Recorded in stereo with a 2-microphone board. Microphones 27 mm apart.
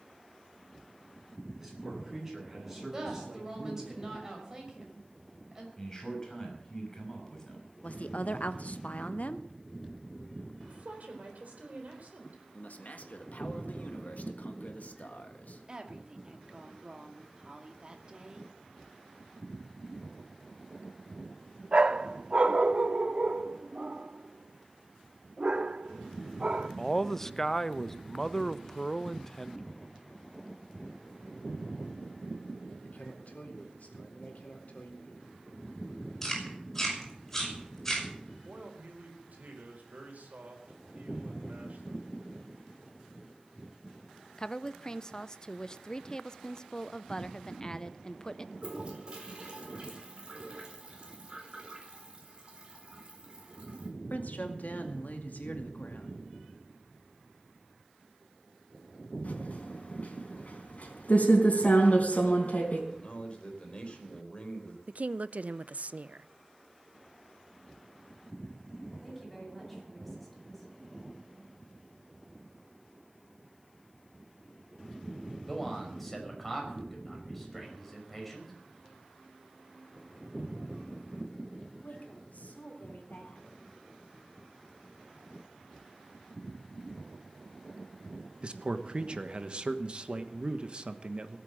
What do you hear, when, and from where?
1.6 s a man speaking: 15° right (ahead or behind), 10 m
2.9 s a woman speaking: 20° right (ahead or behind), 6 m
5.8 s a man speaking: 25° left (ahead or behind), 6 m
7.8 s a woman speaking: 65° left (ahead or behind), 0.6 m
10.7 s a woman speaking: 70° right (ahead or behind), 3.5 m
12.5 s a man speaking: 70° left (ahead or behind), 1.7 m
15.7 s a woman speaking: 30° right (ahead or behind), 1.9 m
21.7 s a dog barking: 40° right (ahead or behind), 0.8 m
26.8 s a man speaking: 15° left (ahead or behind), 0.6 m
32.8 s a man speaking: 65° left (ahead or behind), 3.5 m
36.2 s chewing: 15° left (ahead or behind), 6 m
38.5 s a man speaking: 75° right (ahead or behind), 4 m
44.4 s a woman speaking: 25° left (ahead or behind), 0.5 m
48.5 s a toilet flushing: 35° right (ahead or behind), 4.5 m
54.1 s a woman speaking: 80° left, 2.5 m
59.2 s typing on a keyboard: 60° left (ahead or behind), 4 m
62.9 s a man speaking: 40° left (ahead or behind), 3.5 m
64.9 s a woman speaking: 60° right (ahead or behind), 0.6 m
69.0 s a woman speaking: 5° left (ahead or behind), 8 m
75.5 s a man speaking: 5° left (ahead or behind), 5.5 m
81.8 s a woman speaking: 75° left (ahead or behind), 4 m
88.4 s a man speaking: 40° right (ahead or behind), 1.3 m